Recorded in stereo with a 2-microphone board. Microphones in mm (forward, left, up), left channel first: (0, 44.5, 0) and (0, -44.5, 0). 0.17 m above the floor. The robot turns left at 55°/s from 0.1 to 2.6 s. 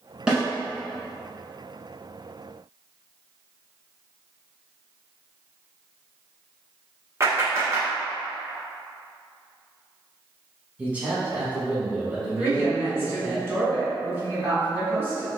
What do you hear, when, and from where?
0.3 s a snare drum: 10° right (ahead or behind), 1.1 m; by 0.4 s 15° right (ahead or behind), 1.1 m
7.2 s a clap: 35° right (ahead or behind), 1.3 m
10.8 s a man speaking: 20° right (ahead or behind), 1.0 m
12.4 s a woman speaking: 30° right (ahead or behind), 1.8 m